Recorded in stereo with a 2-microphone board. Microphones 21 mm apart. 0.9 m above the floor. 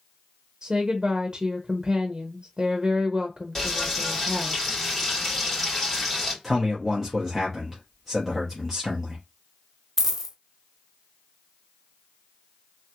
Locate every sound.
0.6 s a woman speaking: 35° right (ahead or behind), 0.6 m
3.5 s frying: 15° left (ahead or behind), 2 m
6.4 s a man speaking: 5° left (ahead or behind), 1.0 m
10.0 s a dropped coin: 15° right (ahead or behind), 0.7 m